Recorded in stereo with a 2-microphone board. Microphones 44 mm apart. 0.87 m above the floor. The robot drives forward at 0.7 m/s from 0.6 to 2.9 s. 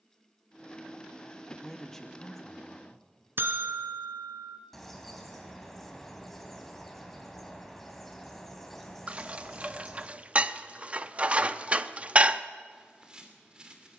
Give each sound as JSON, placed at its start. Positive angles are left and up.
{"t": 1.5, "sound": "a man speaking", "side_deg": 15, "distance_m": 1.3}
{"t": 3.4, "sound": "a buzzer", "side_deg": -60, "distance_m": 1.7}
{"t": 4.7, "sound": "a bird", "side_deg": 5, "distance_m": 3.0}
{"t": 9.1, "sound": "dishes clattering", "side_deg": -30, "distance_m": 0.6}
{"t": 12.7, "sound": "a bird", "side_deg": -20, "distance_m": 3.0}